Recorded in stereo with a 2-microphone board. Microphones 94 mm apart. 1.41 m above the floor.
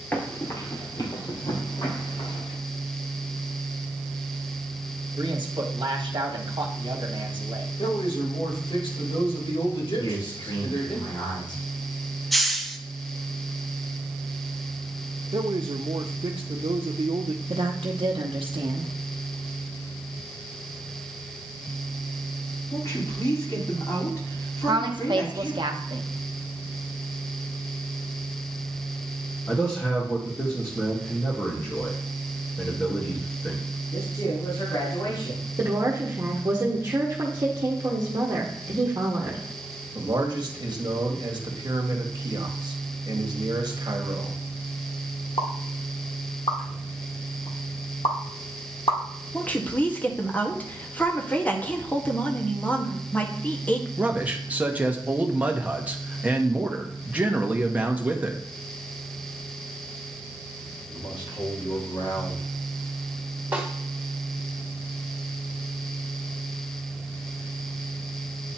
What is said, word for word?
Brien's foot lashed out and caught the other man's leg. Bellies are more fixed than those of the old Egyptians. Dreams in my eyes. Bellies are more fixed than those of the old Egyptians. The doctor did understand. Won't you please get them out? Comic's face was gasping. I thus have what the businessman can never enjoy, an ability to think. This June was her graduation. The dwarf, in fact, was in the church when Kit came for his mother, and he followed. The largest is known as the Pyramid of Cheops and is nearest Cairo. Won't you please get them out? For I'm afraid I can't hold them on any longer. My feet ache. Rubbish, such as old mud huts and mortar, generally abounds with it. You must hold your ground.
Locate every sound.
0.1 s running footsteps: 20° left (ahead or behind), 1.5 m; by 2.6 s 60° left (ahead or behind), 4 m
5.2 s a man speaking: 55° right (ahead or behind), 1.5 m
7.8 s a man speaking: 65° left (ahead or behind), 3.5 m
10.0 s a man speaking: 55° left (ahead or behind), 3.5 m
12.3 s a hiss: centre (ahead or behind), 0.7 m
15.3 s a man speaking: 65° right (ahead or behind), 0.5 m
17.5 s a woman speaking: 65° right (ahead or behind), 0.9 m
22.7 s a woman speaking: 40° left (ahead or behind), 2.5 m
24.7 s a woman speaking: 55° right (ahead or behind), 1.0 m
29.5 s a man speaking: 25° left (ahead or behind), 1.5 m
33.9 s a man speaking: 75° left (ahead or behind), 3.5 m
35.6 s a woman speaking: 40° right (ahead or behind), 1.4 m
40.0 s a man speaking: 45° right (ahead or behind), 1.6 m
45.4 s a pop: 65° left (ahead or behind), 1.3 m
49.3 s a woman speaking: 15° left (ahead or behind), 1.3 m
54.0 s a man speaking: 15° right (ahead or behind), 1.0 m
60.9 s a man speaking: 60° left (ahead or behind), 3 m
63.5 s a snare drum: 15° right (ahead or behind), 1.9 m